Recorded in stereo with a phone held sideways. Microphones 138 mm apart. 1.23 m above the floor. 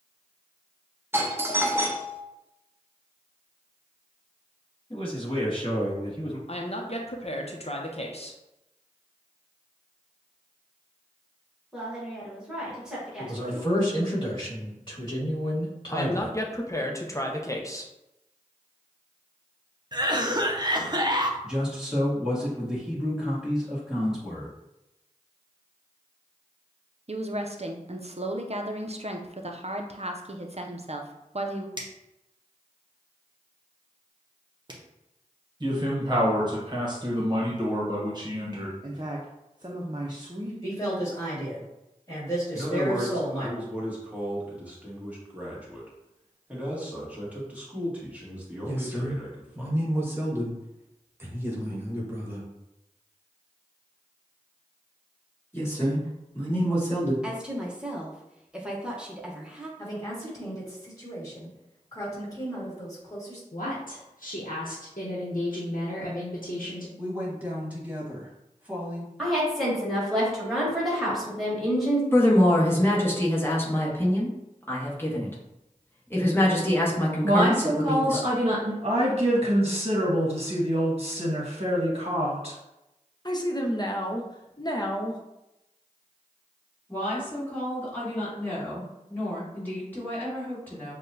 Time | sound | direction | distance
1.1 | a doorbell | 15° right (ahead or behind) | 0.6 m
4.9 | a man speaking | 35° left (ahead or behind) | 2.0 m
6.5 | a woman speaking | 50° left (ahead or behind) | 0.6 m
11.7 | a woman speaking | 5° right (ahead or behind) | 1.3 m
13.2 | a man speaking | 35° left (ahead or behind) | 1.9 m
15.9 | a woman speaking | 25° left (ahead or behind) | 0.5 m
19.9 | a cough | 30° right (ahead or behind) | 0.5 m
21.4 | a man speaking | 5° right (ahead or behind) | 1.2 m
27.1 | a woman speaking | 50° right (ahead or behind) | 0.5 m
31.8 | a finger snap | 35° right (ahead or behind) | 0.8 m
35.6 | a man speaking | 30° right (ahead or behind) | 0.9 m
38.8 | a woman speaking | 30° right (ahead or behind) | 0.6 m
40.6 | a man speaking | 25° left (ahead or behind) | 2 m
42.5 | a man speaking | 10° right (ahead or behind) | 1.3 m
48.6 | a man speaking | 15° right (ahead or behind) | 1.2 m
55.5 | a man speaking | 20° left (ahead or behind) | 2.0 m
57.2 | a woman speaking | 5° right (ahead or behind) | 0.8 m
59.8 | a woman speaking | 25° left (ahead or behind) | 1.8 m
63.5 | a woman speaking | 80° left | 0.8 m
67.0 | a woman speaking | 10° right (ahead or behind) | 1.7 m
69.2 | a woman speaking | centre (ahead or behind) | 2.0 m
72.1 | a woman speaking | 15° left (ahead or behind) | 1.0 m
77.2 | a woman speaking | 45° right (ahead or behind) | 1.0 m
78.8 | a woman speaking | 45° right (ahead or behind) | 1.2 m
83.2 | a woman speaking | 30° left (ahead or behind) | 0.6 m
86.9 | a woman speaking | 15° left (ahead or behind) | 1.9 m